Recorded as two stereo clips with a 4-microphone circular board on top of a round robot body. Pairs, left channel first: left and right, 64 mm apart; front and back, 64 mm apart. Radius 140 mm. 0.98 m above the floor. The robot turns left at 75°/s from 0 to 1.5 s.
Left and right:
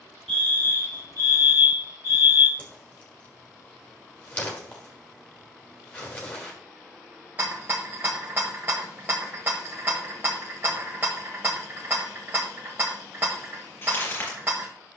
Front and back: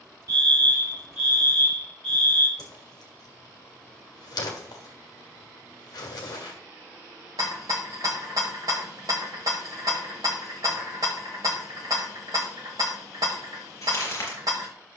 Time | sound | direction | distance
0.3 | a fire alarm | 170° left | 3 m
2.6 | a whoosh | 30° left | 1.6 m
7.4 | a rattle | 150° right | 0.8 m
13.8 | crumpling | 40° left | 4.5 m